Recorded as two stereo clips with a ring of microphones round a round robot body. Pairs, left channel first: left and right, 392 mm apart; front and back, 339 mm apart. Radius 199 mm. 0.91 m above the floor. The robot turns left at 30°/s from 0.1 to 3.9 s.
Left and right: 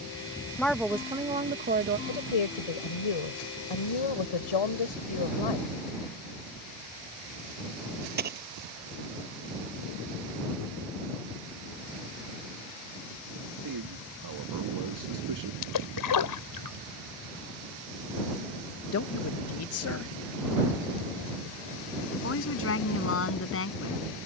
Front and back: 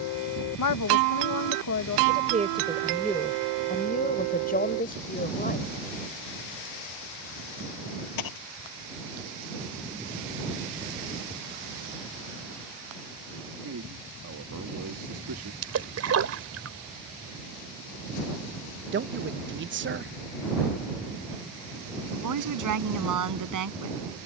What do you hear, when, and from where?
0.6 s a woman speaking: 5° left; by 2.0 s 35° right
2.1 s a woman speaking: 120° left; by 5.7 s 65° left
8.2 s a dropped coin: 25° right
13.6 s a man speaking: 130° right
15.6 s a splash: 135° left
18.9 s a man speaking: 130° left
22.1 s a woman speaking: 150° left